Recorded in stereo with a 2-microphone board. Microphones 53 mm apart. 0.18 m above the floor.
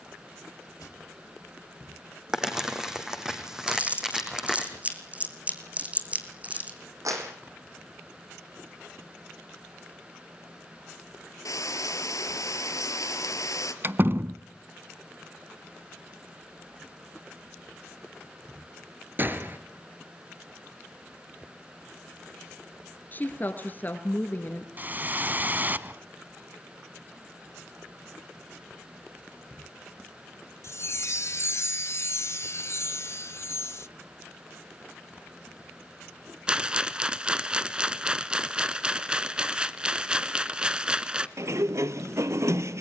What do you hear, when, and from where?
0.8 s a squeak: 70° left (ahead or behind), 6 m
2.3 s crumpling: 10° right (ahead or behind), 3.5 m
3.7 s chewing: 25° right (ahead or behind), 2.5 m
7.0 s a clap: 70° right (ahead or behind), 6.5 m
11.4 s frying: 70° left (ahead or behind), 3 m
13.8 s a door slam: 40° right (ahead or behind), 0.9 m
19.2 s a gunshot: 35° right (ahead or behind), 2.5 m
23.1 s a woman speaking: 30° left (ahead or behind), 3 m
24.8 s a whoosh: 35° right (ahead or behind), 1.0 m
30.6 s a chime: 55° left (ahead or behind), 0.5 m
36.5 s a rattle: 15° right (ahead or behind), 0.9 m
41.4 s a sliding door: 60° right (ahead or behind), 0.8 m